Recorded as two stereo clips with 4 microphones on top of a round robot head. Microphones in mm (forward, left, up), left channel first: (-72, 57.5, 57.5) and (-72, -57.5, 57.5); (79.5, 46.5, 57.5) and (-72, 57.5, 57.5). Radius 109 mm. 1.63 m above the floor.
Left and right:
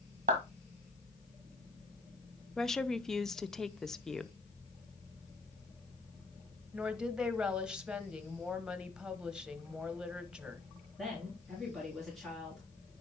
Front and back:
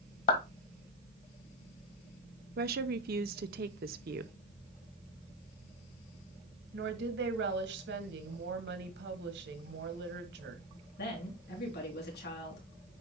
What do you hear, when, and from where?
0.3 s a clap: 50° right, 1.6 m
2.6 s a woman speaking: 175° left, 0.6 m
6.7 s a woman speaking: 175° right, 1.6 m
11.0 s a woman speaking: straight ahead, 3.5 m